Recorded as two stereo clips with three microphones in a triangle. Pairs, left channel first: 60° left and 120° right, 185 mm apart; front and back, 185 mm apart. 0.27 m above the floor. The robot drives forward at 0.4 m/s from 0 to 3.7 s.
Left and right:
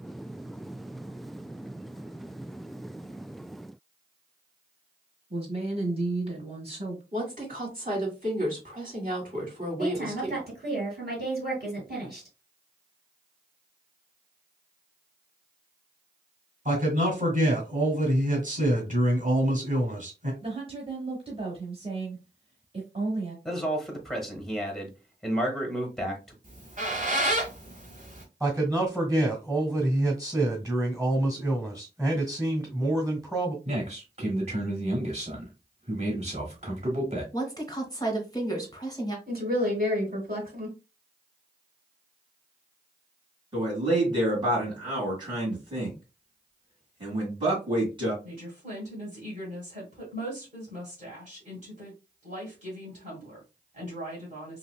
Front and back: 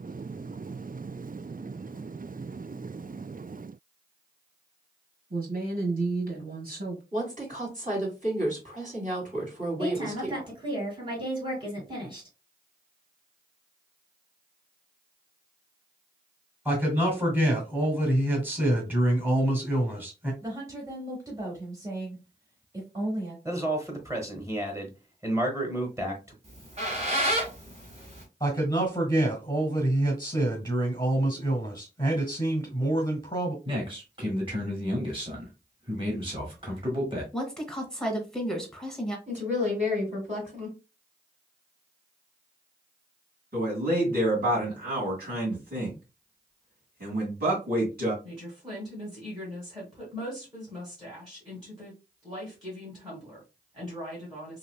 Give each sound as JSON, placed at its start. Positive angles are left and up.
{"t": 5.3, "sound": "a woman speaking", "azimuth_deg": -170, "distance_m": 1.8}
{"t": 7.1, "sound": "a woman speaking", "azimuth_deg": -150, "distance_m": 2.0}
{"t": 9.8, "sound": "a woman speaking", "azimuth_deg": -120, "distance_m": 2.5}
{"t": 16.6, "sound": "a man speaking", "azimuth_deg": -105, "distance_m": 1.6}
{"t": 20.4, "sound": "a woman speaking", "azimuth_deg": -125, "distance_m": 1.0}
{"t": 23.4, "sound": "a man speaking", "azimuth_deg": 145, "distance_m": 0.9}
{"t": 26.4, "sound": "a squeak", "azimuth_deg": -140, "distance_m": 1.2}
{"t": 28.4, "sound": "a man speaking", "azimuth_deg": -60, "distance_m": 1.3}
{"t": 33.6, "sound": "a man speaking", "azimuth_deg": -140, "distance_m": 1.3}
{"t": 37.3, "sound": "a woman speaking", "azimuth_deg": 80, "distance_m": 0.9}
{"t": 39.3, "sound": "a woman speaking", "azimuth_deg": -140, "distance_m": 2.5}
{"t": 43.5, "sound": "a man speaking", "azimuth_deg": -175, "distance_m": 2.0}
{"t": 48.2, "sound": "a woman speaking", "azimuth_deg": -130, "distance_m": 1.9}